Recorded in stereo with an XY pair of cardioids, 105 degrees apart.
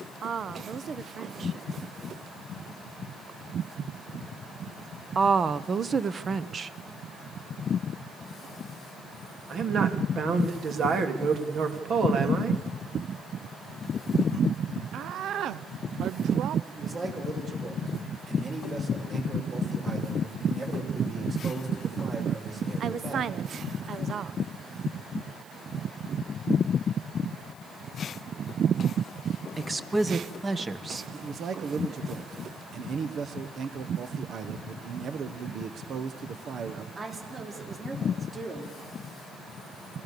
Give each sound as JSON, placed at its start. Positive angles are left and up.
{"t": 0.2, "sound": "a woman speaking", "azimuth_deg": -45, "distance_m": 1.0}
{"t": 5.2, "sound": "a woman speaking", "azimuth_deg": -35, "distance_m": 1.2}
{"t": 9.5, "sound": "a woman speaking", "azimuth_deg": -55, "distance_m": 3.5}
{"t": 14.9, "sound": "a woman speaking", "azimuth_deg": -65, "distance_m": 0.8}
{"t": 16.7, "sound": "a man speaking", "azimuth_deg": -40, "distance_m": 7.0}
{"t": 22.8, "sound": "a woman speaking", "azimuth_deg": -55, "distance_m": 1.2}
{"t": 29.6, "sound": "a woman speaking", "azimuth_deg": -25, "distance_m": 1.7}
{"t": 31.1, "sound": "a man speaking", "azimuth_deg": -55, "distance_m": 1.3}
{"t": 37.0, "sound": "a woman speaking", "azimuth_deg": -30, "distance_m": 5.5}